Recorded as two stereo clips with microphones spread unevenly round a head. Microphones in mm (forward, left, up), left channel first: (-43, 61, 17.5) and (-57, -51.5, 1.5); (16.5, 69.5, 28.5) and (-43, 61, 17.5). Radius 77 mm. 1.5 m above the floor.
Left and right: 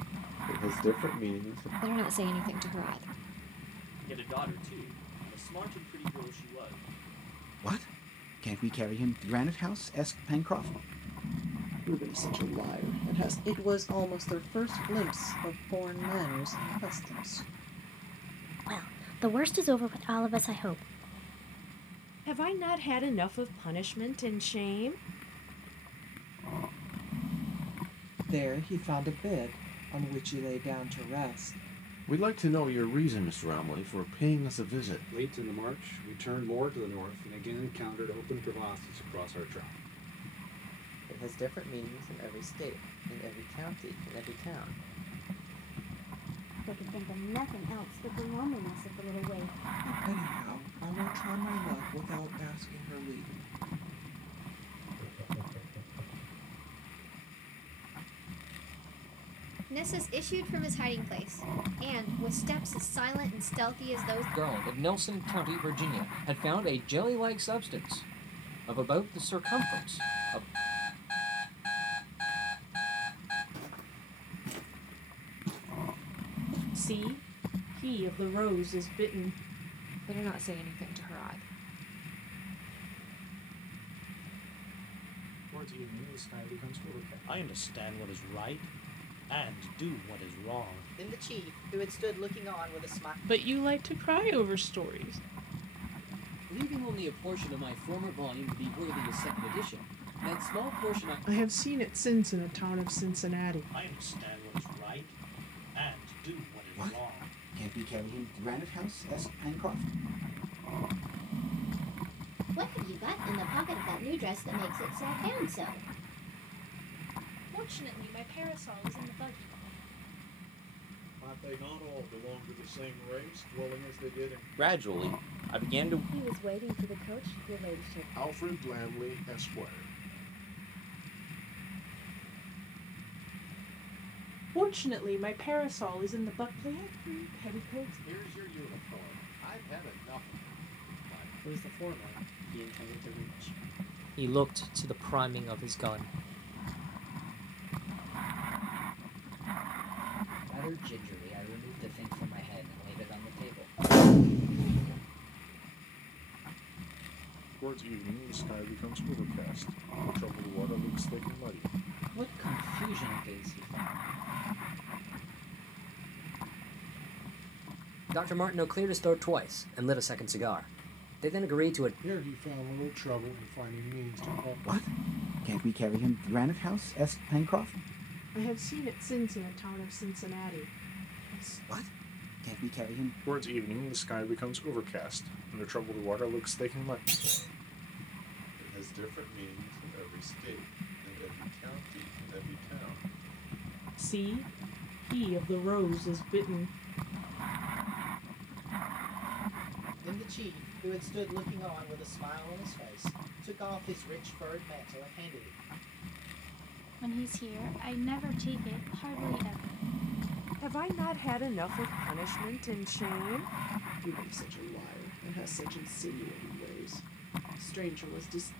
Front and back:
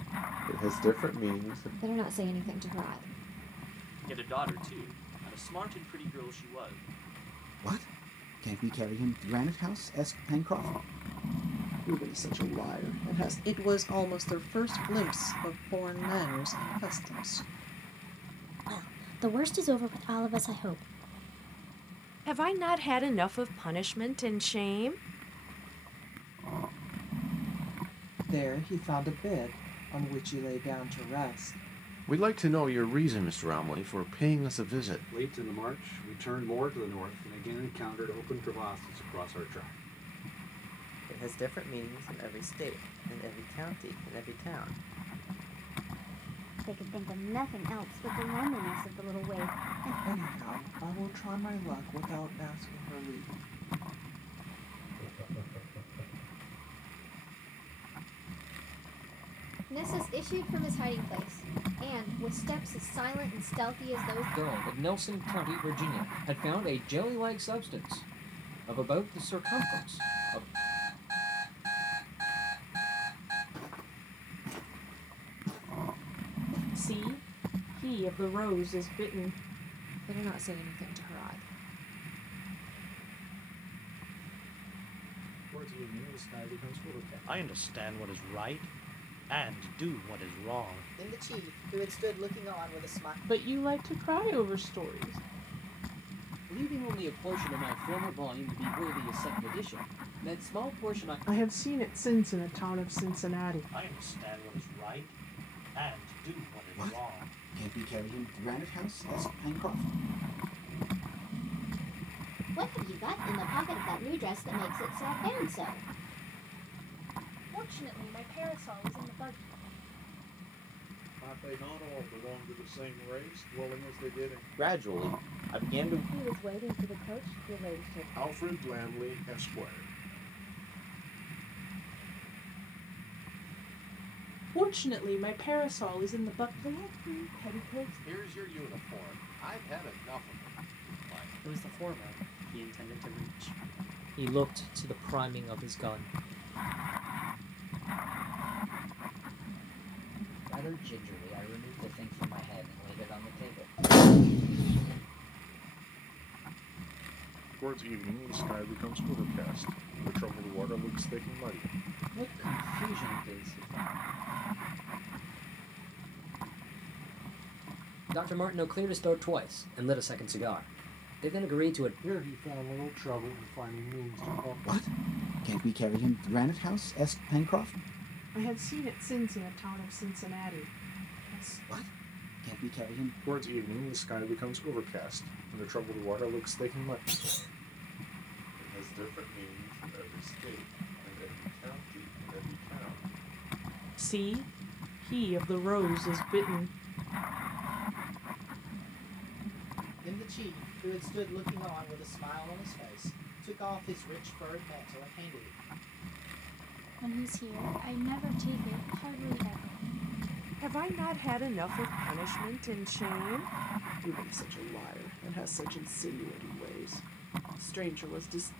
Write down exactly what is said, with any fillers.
It has different meanings. Better not say anything to her either. He had a daughter, too. A smart and pretty girl she was. What? Can't we carry him to Granite House? Asked Pencroft. Reuben is such a liar, and has... It was almost their first glimpse of foreign manners and customs. Well, the worst is over with all of us, I hope. Have I not had enough of punishment and shame? There he found a bed on which he lay down to rest. We'd like to know your reason, Mister Romilly, for paying us a visit. Late in the march, we turned more to the north and again encountered open crevasses across our track. It has different meanings in every state, in every county, in every town. They could think of nothing else but the loneliness of the little waif. Anyhow, I won't try my luck without asking her leave. Nessus issued from his hiding place, and, with steps as silent and stealthy as those... Girl of Nelson County, Virginia, had found a jelly-like substance of about the circumference of... See? He of the rose is bitten. Better not say anything to her either. What do you mean the sky becomes overcast? I understand what is right and do what is wrong. Then the chief, who had stood looking on with a smile... But you like to cry over stories. Leaving only a portion of my former volume to be worthy of second edition, that small portion I... I have seen it since in the town of Cincinnati. I understand what is right and do what is what? wrong. Can't we carry him to Granite House? Asked Pencroft. What have you got in the pocket of that new dress that makes it sag down so? Fortunately, my parasol is in the buggy. But they not all belong to the same race, dwelling as they did in... Gradually, I began to... He was waiting for the coach, your ladyship. Alfred Lamley, Esquire. Fortunately, my parasol is in the buck. They have three petticoats. Here's your uniform. I've had enough of it. It was the foreman he intended to reach. He looked to the priming of his gun. Rather gingerly, I removed the thing from my head and laid it on the table. Towards evening, the sky becomes overcast. The troubled water looks thick and muddy. What confusion it is, he thought. Doctor Martineau cleared his throat twice and lit a second cigar. They then agreed to it. Here he found a little trouble in finding means to help. What? Can't we carry him to Granite House? Asked Pencroft. I have seen it since in the town of Cincinnati. Yes. What? Can't we carry him? Towards evening, the sky becomes overcast, and the troubled water looks thick and muddy. It has different meanings in every state, and every county, and every town. See? He of the rose is bitten. Then the chief, who had stood looking on with a smile on his face, took off his rich furred mantle and handed it. When he's here, I never take it, hardly ever. Have I not had enough of punishment and shame? Reuben is such a liar, and has such insinuating ways. The stranger was dis-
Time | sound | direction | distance
0.5 | a man speaking | 40° left | 0.6 m
1.8 | a woman speaking | 130° right | 0.7 m
4.1 | a man speaking | 90° left | 1.5 m
7.6 | a man speaking | 165° left | 0.6 m
11.9 | a woman speaking | 50° right | 1.0 m
13.4 | a woman speaking | 15° left | 0.8 m
18.7 | a woman speaking | 175° right | 0.6 m
22.3 | a woman speaking | 105° left | 0.6 m
28.2 | a woman speaking | 40° right | 1.1 m
32.1 | a man speaking | 105° left | 0.7 m
35.1 | a man speaking | 65° right | 2.5 m
41.1 | a man speaking | 35° left | 0.6 m
46.7 | a woman speaking | 115° left | 0.7 m
50.0 | a woman speaking | 60° right | 1.4 m
55.0 | laughter | 45° right | 2.5 m
59.7 | a woman speaking | 110° right | 0.9 m
64.3 | a man speaking | 145° right | 1.2 m
69.4 | an alarm clock | 155° left | 3 m
73.5 | footsteps | 80° right | 2.5 m
76.8 | a woman speaking | 65° right | 1.3 m
80.1 | a woman speaking | 160° left | 1.0 m
85.5 | a man speaking | 140° right | 2 m
87.3 | a man speaking | 125° left | 0.6 m
91.0 | a man speaking | 165° left | 2 m
93.2 | a woman speaking | 110° right | 0.5 m
96.5 | a man speaking | 75° right | 2 m
101.3 | a woman speaking | 65° right | 0.8 m
103.7 | a man speaking | 100° right | 3 m
106.8 | a man speaking | 35° right | 1.8 m
112.6 | a woman speaking | 50° right | 1.8 m
117.5 | a woman speaking | 95° right | 3 m
121.2 | a man speaking | 60° right | 1.6 m
124.6 | a man speaking | 135° right | 0.6 m
126.1 | a woman speaking | 95° right | 0.7 m
128.2 | a man speaking | 145° left | 1.8 m
134.6 | a woman speaking | 10° right | 1.0 m
136.6 | a woman speaking | 45° right | 1.0 m
138.1 | a man speaking | 100° left | 1.9 m
141.4 | a man speaking | 100° left | 1.8 m
144.2 | a man speaking | 150° right | 0.6 m
150.5 | a man speaking | 50° right | 2 m
153.8 | a gunshot | 10° left | 0.6 m
157.6 | a man speaking | 120° left | 0.8 m
162.2 | a man speaking | 125° right | 1.1 m
168.1 | a man speaking | 160° right | 1.0 m
172.0 | a man speaking | 95° right | 1.2 m
174.7 | a man speaking | 20° right | 0.5 m
178.3 | a woman speaking | 135° left | 1.8 m
181.7 | a man speaking | 160° right | 1.0 m
183.3 | a man speaking | 175° left | 1.3 m
187.1 | a clunk | 80° right | 2.5 m
188.6 | a man speaking | 110° right | 2.5 m
194.0 | a woman speaking | 85° left | 0.8 m
200.0 | a man speaking | 30° right | 1.6 m
207.0 | a woman speaking | 160° left | 1.8 m
210.6 | a woman speaking | 150° left | 0.6 m
214.0 | a woman speaking | 65° left | 1.1 m